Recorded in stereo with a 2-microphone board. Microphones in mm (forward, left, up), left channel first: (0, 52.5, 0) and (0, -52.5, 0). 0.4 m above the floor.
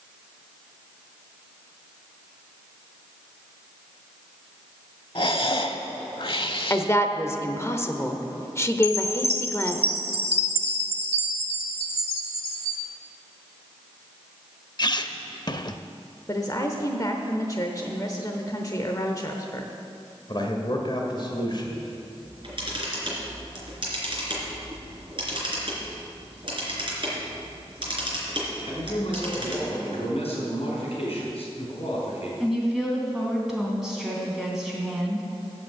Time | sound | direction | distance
5.2 | breathing | 55° left (ahead or behind) | 0.7 m
6.7 | a woman speaking | 25° left (ahead or behind) | 0.9 m
8.8 | a chime | 65° left (ahead or behind) | 0.9 m
14.8 | a squeak | 45° left (ahead or behind) | 0.5 m
16.3 | a woman speaking | 35° left (ahead or behind) | 0.9 m
20.3 | a man speaking | 45° left (ahead or behind) | 1.8 m
22.2 | a camera shutter | 55° right (ahead or behind) | 3.5 m
28.7 | a man speaking | 65° left (ahead or behind) | 4.5 m
32.4 | a woman speaking | 5° right (ahead or behind) | 2.5 m